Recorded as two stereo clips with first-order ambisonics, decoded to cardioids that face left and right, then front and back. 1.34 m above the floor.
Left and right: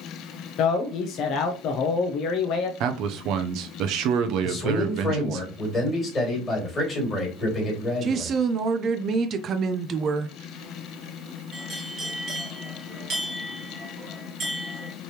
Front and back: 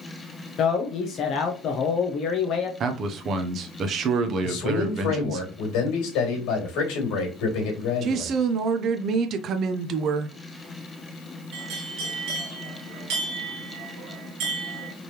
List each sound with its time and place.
0.6 s a man speaking: 50° left, 0.7 m
2.8 s a man speaking: 125° right, 0.7 m
4.4 s a man speaking: 20° left, 3 m
8.0 s a woman speaking: 140° right, 0.6 m
11.5 s a bell: 155° right, 2.0 m